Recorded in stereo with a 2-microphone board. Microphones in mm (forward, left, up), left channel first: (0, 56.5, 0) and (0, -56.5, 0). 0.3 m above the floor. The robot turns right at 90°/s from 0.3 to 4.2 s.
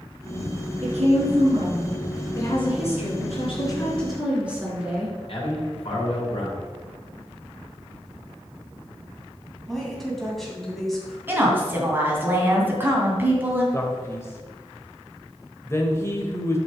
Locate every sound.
0.8 s a woman speaking: 115° right, 3 m; by 5.2 s 170° right, 3 m
5.3 s a man speaking: 50° left (ahead or behind), 2.5 m
9.7 s a woman speaking: centre (ahead or behind), 2.5 m
11.3 s a woman speaking: 20° right (ahead or behind), 2.5 m
13.7 s a man speaking: 25° left (ahead or behind), 1.0 m